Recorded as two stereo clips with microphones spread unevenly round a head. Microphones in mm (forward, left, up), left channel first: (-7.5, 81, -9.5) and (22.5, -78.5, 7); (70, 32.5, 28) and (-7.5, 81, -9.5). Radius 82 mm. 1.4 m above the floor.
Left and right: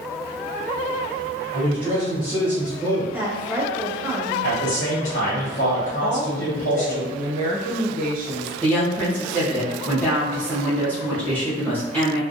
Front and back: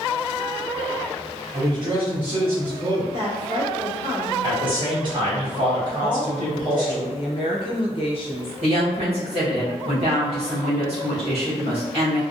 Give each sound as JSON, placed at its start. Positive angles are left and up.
{"t": 1.5, "sound": "a man speaking", "azimuth_deg": 175, "distance_m": 1.5}
{"t": 3.1, "sound": "a woman speaking", "azimuth_deg": -165, "distance_m": 1.0}
{"t": 4.4, "sound": "a man speaking", "azimuth_deg": 145, "distance_m": 1.5}
{"t": 6.0, "sound": "a woman speaking", "azimuth_deg": -45, "distance_m": 0.8}
{"t": 8.6, "sound": "a woman speaking", "azimuth_deg": 180, "distance_m": 1.4}